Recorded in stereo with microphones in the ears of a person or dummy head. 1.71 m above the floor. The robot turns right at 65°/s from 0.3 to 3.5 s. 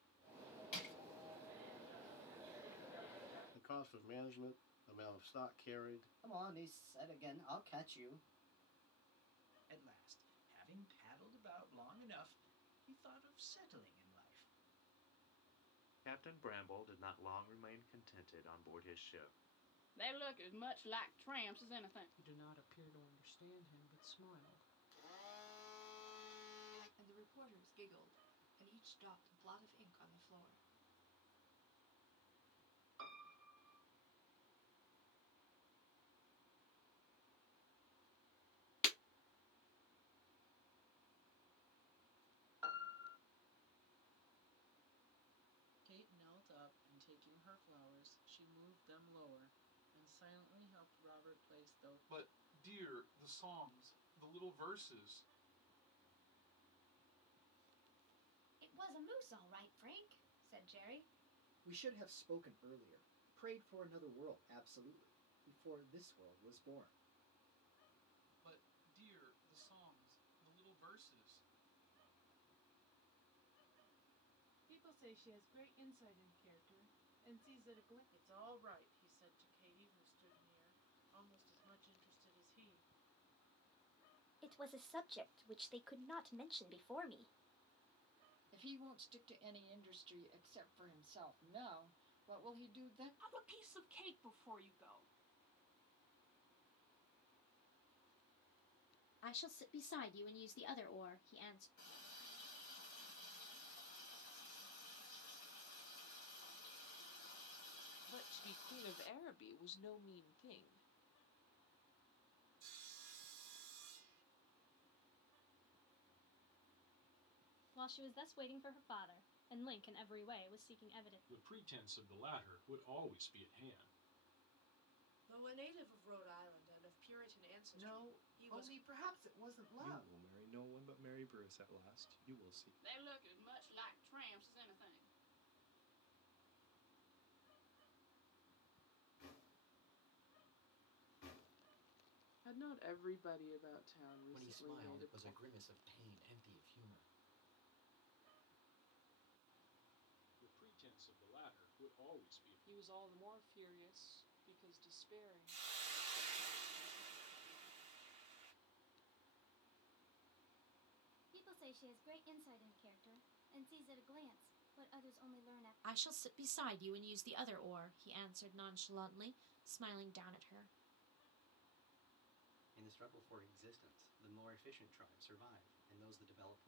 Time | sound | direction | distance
0.7 | crushing | 50° left (ahead or behind) | 1.6 m
3.5 | a man speaking | 50° left (ahead or behind) | 0.7 m
6.2 | a man speaking | 10° right (ahead or behind) | 1.1 m
9.7 | a man speaking | 60° right (ahead or behind) | 1.2 m
16.1 | a man speaking | 50° left (ahead or behind) | 0.6 m
20.0 | a woman speaking | 15° left (ahead or behind) | 0.6 m
22.2 | a woman speaking | 65° left (ahead or behind) | 0.7 m
24.9 | a blender | 50° left (ahead or behind) | 1.0 m
27.0 | a woman speaking | 55° right (ahead or behind) | 1.4 m
33.0 | a piano | 70° right (ahead or behind) | 1.2 m
38.8 | breaking glass | 30° left (ahead or behind) | 1.1 m
42.6 | a piano | 5° right (ahead or behind) | 0.6 m
45.9 | a woman speaking | 70° right (ahead or behind) | 0.9 m
52.1 | a man speaking | 35° right (ahead or behind) | 1.2 m
58.6 | a woman speaking | 55° right (ahead or behind) | 1.3 m
61.6 | a man speaking | 65° right (ahead or behind) | 1.0 m
68.4 | a man speaking | 65° right (ahead or behind) | 1.5 m
74.7 | a woman speaking | 15° right (ahead or behind) | 0.9 m
78.1 | a woman speaking | 40° right (ahead or behind) | 1.0 m
84.4 | a woman speaking | 5° left (ahead or behind) | 0.6 m
88.5 | a woman speaking | 25° right (ahead or behind) | 0.8 m
93.2 | a woman speaking | 5° right (ahead or behind) | 0.7 m
99.2 | a woman speaking | 55° left (ahead or behind) | 0.6 m
101.8 | a running tap | 40° left (ahead or behind) | 1.0 m
108.1 | a woman speaking | 70° left (ahead or behind) | 0.5 m
112.6 | sawing | 65° right (ahead or behind) | 1.1 m
117.8 | a woman speaking | 25° left (ahead or behind) | 0.7 m
121.3 | a man speaking | 40° right (ahead or behind) | 1.2 m
125.3 | a woman speaking | 80° right | 1.2 m
127.7 | a woman speaking | 40° right (ahead or behind) | 1.3 m
129.8 | a man speaking | 70° right (ahead or behind) | 0.5 m
132.8 | a woman speaking | 85° right | 1.4 m
139.2 | knocking | 45° left (ahead or behind) | 0.7 m
142.4 | a woman speaking | 60° left (ahead or behind) | 0.6 m
144.3 | a man speaking | 75° right (ahead or behind) | 1.3 m
150.4 | a man speaking | 45° left (ahead or behind) | 0.7 m
152.7 | a woman speaking | 20° right (ahead or behind) | 0.8 m
155.5 | a hiss | 35° right (ahead or behind) | 0.5 m
161.3 | a woman speaking | 20° right (ahead or behind) | 0.8 m
165.8 | a woman speaking | 85° right | 0.5 m
172.8 | a man speaking | 75° right (ahead or behind) | 1.4 m